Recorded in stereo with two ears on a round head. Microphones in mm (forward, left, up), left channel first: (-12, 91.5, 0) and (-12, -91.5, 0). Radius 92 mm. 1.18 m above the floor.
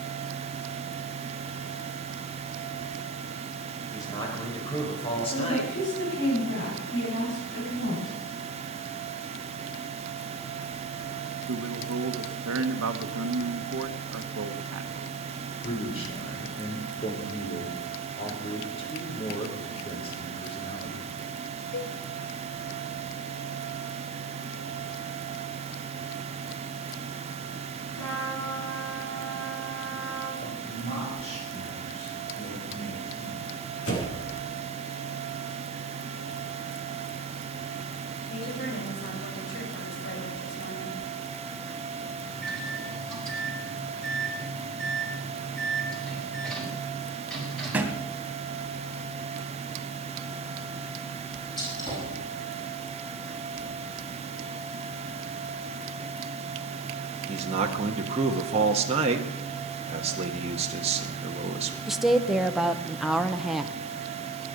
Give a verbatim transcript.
He's not going to prove a false knight. When Tristan came back, he asked at once, "Who will hold a stern about the gunman fort or blow the paddle?" Rubenstein and Thornhill offered two more of the Princeton personality. Much Major Vernon was not going to church on his Friday this morning. He's not going to prove a false knight, asked Lady Eustace and her Lois. We stayed there about an hour and a half.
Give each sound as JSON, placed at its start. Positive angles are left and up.
{"t": 3.9, "sound": "a man speaking", "side_deg": 15, "distance_m": 5.0}
{"t": 5.3, "sound": "a woman speaking", "side_deg": 60, "distance_m": 10.0}
{"t": 11.5, "sound": "a man speaking", "side_deg": -80, "distance_m": 1.0}
{"t": 15.6, "sound": "a man speaking", "side_deg": 30, "distance_m": 4.5}
{"t": 21.7, "sound": "a cowbell", "side_deg": 55, "distance_m": 1.1}
{"t": 28.0, "sound": "a trumpet", "side_deg": 80, "distance_m": 7.0}
{"t": 30.4, "sound": "a man speaking", "side_deg": 35, "distance_m": 6.5}
{"t": 33.9, "sound": "a door slam", "side_deg": 60, "distance_m": 8.0}
{"t": 38.3, "sound": "a woman speaking", "side_deg": 60, "distance_m": 6.5}
{"t": 42.3, "sound": "a microwave", "side_deg": 5, "distance_m": 5.0}
{"t": 47.7, "sound": "a thud", "side_deg": -10, "distance_m": 1.7}
{"t": 51.6, "sound": "a gunshot", "side_deg": 20, "distance_m": 7.5}
{"t": 57.3, "sound": "a man speaking", "side_deg": -30, "distance_m": 1.2}
{"t": 61.9, "sound": "a woman speaking", "side_deg": 0, "distance_m": 0.8}